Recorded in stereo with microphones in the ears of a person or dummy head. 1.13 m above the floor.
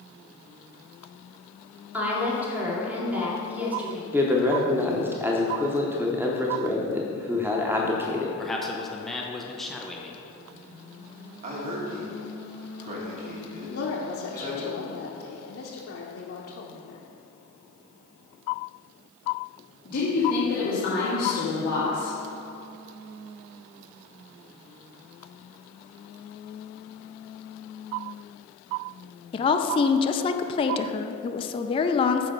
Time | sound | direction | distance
1.9 | a woman speaking | 10° right (ahead or behind) | 2.0 m
4.1 | a man speaking | 10° right (ahead or behind) | 0.8 m
8.4 | a man speaking | centre (ahead or behind) | 0.5 m
11.4 | a man speaking | 45° right (ahead or behind) | 2 m
13.7 | a woman speaking | 70° left (ahead or behind) | 0.9 m
19.9 | a woman speaking | 50° left (ahead or behind) | 1.9 m
29.3 | a woman speaking | 25° left (ahead or behind) | 0.5 m